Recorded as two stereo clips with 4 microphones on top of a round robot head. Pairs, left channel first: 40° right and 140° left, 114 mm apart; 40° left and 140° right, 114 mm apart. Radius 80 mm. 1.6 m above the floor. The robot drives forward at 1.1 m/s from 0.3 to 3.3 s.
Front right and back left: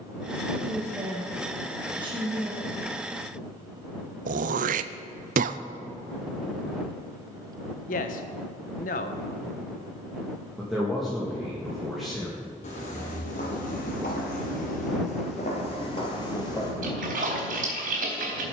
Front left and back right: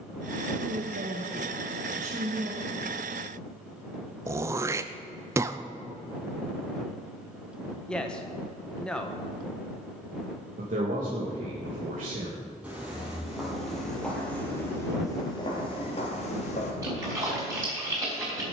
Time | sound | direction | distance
0.6 | a woman speaking | 135° right | 0.8 m
4.3 | throat clearing | 150° left | 0.5 m
7.9 | a man speaking | 45° right | 1.3 m
10.6 | a man speaking | 130° right | 1.9 m
12.6 | footsteps | 65° right | 3.5 m
16.8 | a splash | 155° left | 3.5 m